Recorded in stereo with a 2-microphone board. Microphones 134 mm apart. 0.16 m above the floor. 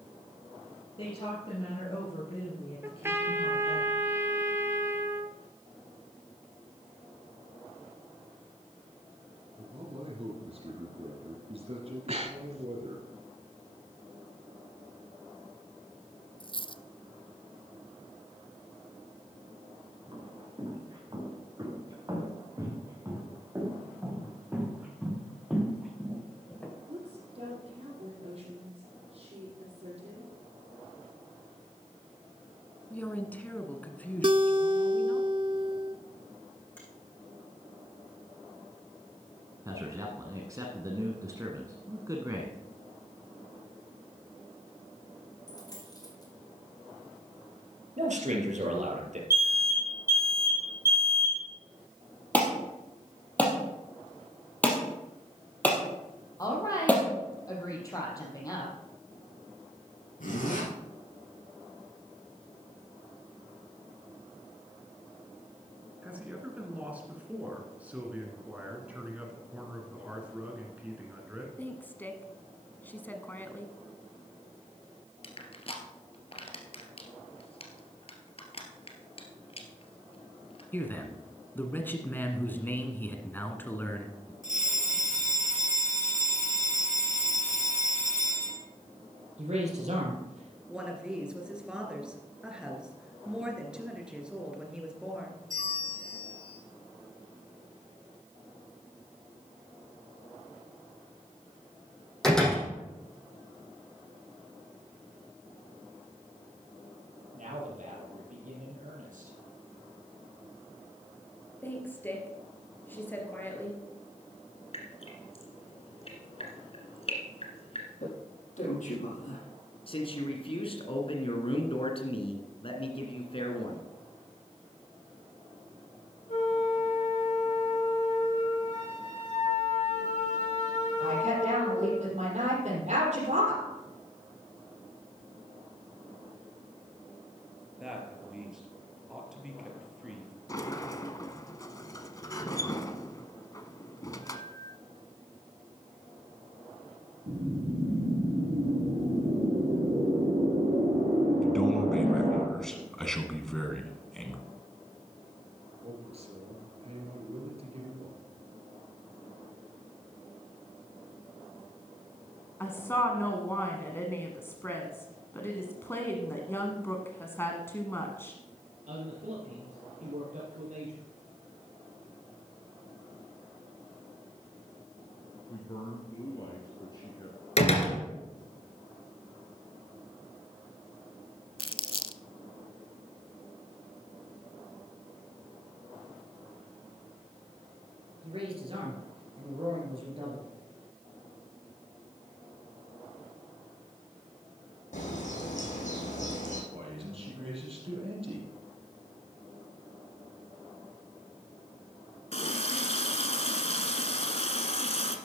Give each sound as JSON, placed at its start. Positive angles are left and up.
{"t": 1.0, "sound": "a woman speaking", "side_deg": 40, "distance_m": 3.5}
{"t": 2.8, "sound": "a trumpet", "side_deg": -20, "distance_m": 0.8}
{"t": 9.6, "sound": "a man speaking", "side_deg": -50, "distance_m": 2.5}
{"t": 12.1, "sound": "breathing", "side_deg": -50, "distance_m": 1.1}
{"t": 16.4, "sound": "a dropped coin", "side_deg": 40, "distance_m": 0.6}
{"t": 20.1, "sound": "footsteps", "side_deg": -35, "distance_m": 5.0}
{"t": 26.9, "sound": "a woman speaking", "side_deg": -50, "distance_m": 5.5}
{"t": 32.9, "sound": "a woman speaking", "side_deg": 10, "distance_m": 1.4}
{"t": 34.2, "sound": "a guitar", "side_deg": -40, "distance_m": 0.7}
{"t": 36.8, "sound": "a finger snap", "side_deg": 10, "distance_m": 7.0}
{"t": 39.6, "sound": "a man speaking", "side_deg": -25, "distance_m": 1.2}
{"t": 45.5, "sound": "a dropped coin", "side_deg": 30, "distance_m": 4.5}
{"t": 48.0, "sound": "a man speaking", "side_deg": -65, "distance_m": 3.0}
{"t": 49.3, "sound": "an alarm", "side_deg": -20, "distance_m": 4.0}
{"t": 52.3, "sound": "an alarm", "side_deg": 10, "distance_m": 3.5}
{"t": 56.4, "sound": "a woman speaking", "side_deg": 25, "distance_m": 4.0}
{"t": 60.2, "sound": "a zipper", "side_deg": 80, "distance_m": 6.0}
{"t": 66.0, "sound": "a man speaking", "side_deg": -10, "distance_m": 2.0}
{"t": 71.6, "sound": "a woman speaking", "side_deg": 15, "distance_m": 1.1}
{"t": 75.2, "sound": "crushing", "side_deg": 45, "distance_m": 1.7}
{"t": 80.7, "sound": "a man speaking", "side_deg": 15, "distance_m": 1.6}
{"t": 84.4, "sound": "a fire alarm", "side_deg": 65, "distance_m": 6.0}
{"t": 89.4, "sound": "a man speaking", "side_deg": -55, "distance_m": 4.5}
{"t": 90.7, "sound": "a woman speaking", "side_deg": -5, "distance_m": 2.5}
{"t": 95.5, "sound": "a bell", "side_deg": -70, "distance_m": 5.5}
{"t": 102.2, "sound": "a door slam", "side_deg": 5, "distance_m": 5.0}
{"t": 107.3, "sound": "a man speaking", "side_deg": -75, "distance_m": 4.5}
{"t": 111.6, "sound": "a woman speaking", "side_deg": 15, "distance_m": 3.5}
{"t": 114.7, "sound": "dripping", "side_deg": 50, "distance_m": 2.0}
{"t": 118.0, "sound": "a man speaking", "side_deg": 70, "distance_m": 6.5}
{"t": 119.9, "sound": "a man speaking", "side_deg": 45, "distance_m": 2.0}
{"t": 126.3, "sound": "a flute", "side_deg": 65, "distance_m": 4.5}
{"t": 131.0, "sound": "a woman speaking", "side_deg": -65, "distance_m": 6.0}
{"t": 137.8, "sound": "a man speaking", "side_deg": -5, "distance_m": 3.0}
{"t": 140.5, "sound": "a sliding door", "side_deg": 30, "distance_m": 0.9}
{"t": 147.3, "sound": "a whoosh", "side_deg": -70, "distance_m": 6.0}
{"t": 151.4, "sound": "a man speaking", "side_deg": 5, "distance_m": 1.1}
{"t": 155.8, "sound": "a man speaking", "side_deg": -50, "distance_m": 3.5}
{"t": 162.6, "sound": "a woman speaking", "side_deg": 20, "distance_m": 1.4}
{"t": 168.9, "sound": "a man speaking", "side_deg": -70, "distance_m": 3.5}
{"t": 175.5, "sound": "a man speaking", "side_deg": 30, "distance_m": 1.7}
{"t": 177.6, "sound": "a door slam", "side_deg": 55, "distance_m": 2.0}
{"t": 181.6, "sound": "crumpling", "side_deg": 40, "distance_m": 0.5}
{"t": 188.2, "sound": "a man speaking", "side_deg": -45, "distance_m": 3.0}
{"t": 194.9, "sound": "a bird", "side_deg": 65, "distance_m": 2.5}
{"t": 196.7, "sound": "a man speaking", "side_deg": -45, "distance_m": 4.5}
{"t": 202.3, "sound": "a running tap", "side_deg": 50, "distance_m": 1.3}